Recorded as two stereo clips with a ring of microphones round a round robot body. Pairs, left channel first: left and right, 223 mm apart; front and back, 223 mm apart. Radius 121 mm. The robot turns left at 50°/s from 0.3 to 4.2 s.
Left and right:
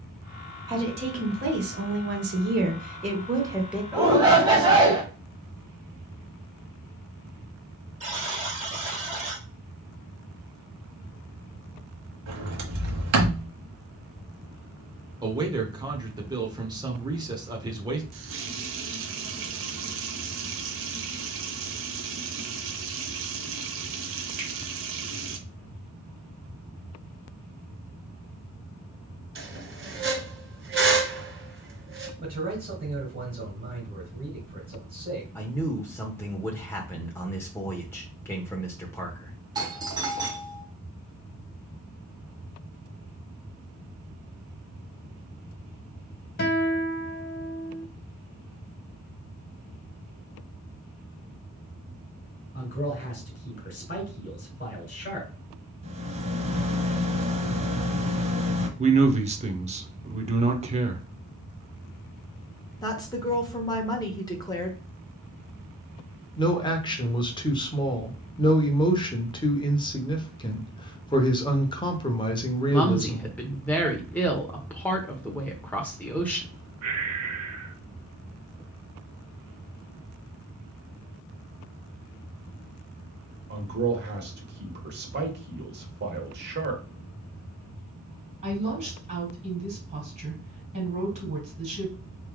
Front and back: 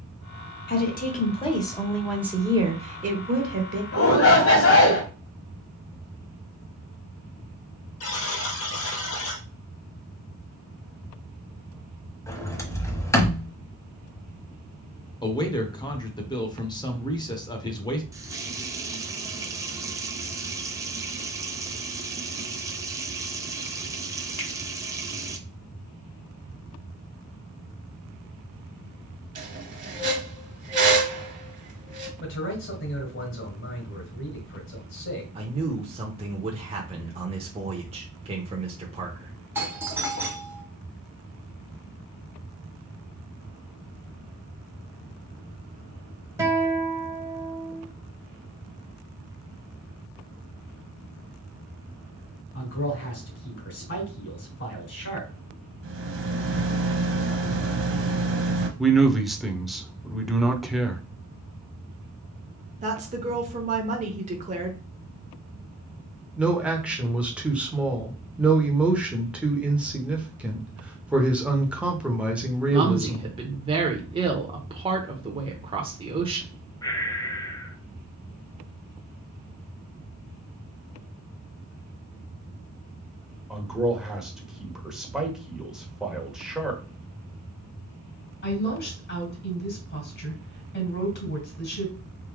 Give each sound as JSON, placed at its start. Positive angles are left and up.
{"t": 0.7, "sound": "a woman speaking", "azimuth_deg": -20, "distance_m": 1.5}
{"t": 3.9, "sound": "a shout", "azimuth_deg": -5, "distance_m": 1.9}
{"t": 8.0, "sound": "a buzzer", "azimuth_deg": -25, "distance_m": 1.8}
{"t": 12.3, "sound": "a sliding door", "azimuth_deg": -75, "distance_m": 1.2}
{"t": 15.2, "sound": "a man speaking", "azimuth_deg": -45, "distance_m": 1.0}
{"t": 18.1, "sound": "a running tap", "azimuth_deg": -105, "distance_m": 0.9}
{"t": 24.4, "sound": "a finger snap", "azimuth_deg": -40, "distance_m": 1.9}
{"t": 29.4, "sound": "a squeak", "azimuth_deg": -125, "distance_m": 2.0}
{"t": 32.2, "sound": "a man speaking", "azimuth_deg": -30, "distance_m": 2.5}
{"t": 35.4, "sound": "a man speaking", "azimuth_deg": 155, "distance_m": 0.9}
{"t": 39.5, "sound": "a doorbell", "azimuth_deg": -120, "distance_m": 1.2}
{"t": 46.4, "sound": "a guitar", "azimuth_deg": 105, "distance_m": 1.4}
{"t": 52.5, "sound": "a man speaking", "azimuth_deg": 40, "distance_m": 2.5}
{"t": 55.8, "sound": "a rattle", "azimuth_deg": -150, "distance_m": 1.5}
{"t": 58.8, "sound": "a man speaking", "azimuth_deg": -90, "distance_m": 0.8}
{"t": 62.8, "sound": "a woman speaking", "azimuth_deg": 150, "distance_m": 1.1}
{"t": 66.4, "sound": "a man speaking", "azimuth_deg": 105, "distance_m": 0.9}
{"t": 72.7, "sound": "a woman speaking", "azimuth_deg": 160, "distance_m": 0.8}
{"t": 76.8, "sound": "breathing", "azimuth_deg": -75, "distance_m": 0.9}
{"t": 83.5, "sound": "a man speaking", "azimuth_deg": -95, "distance_m": 1.4}
{"t": 88.4, "sound": "a woman speaking", "azimuth_deg": -30, "distance_m": 2.5}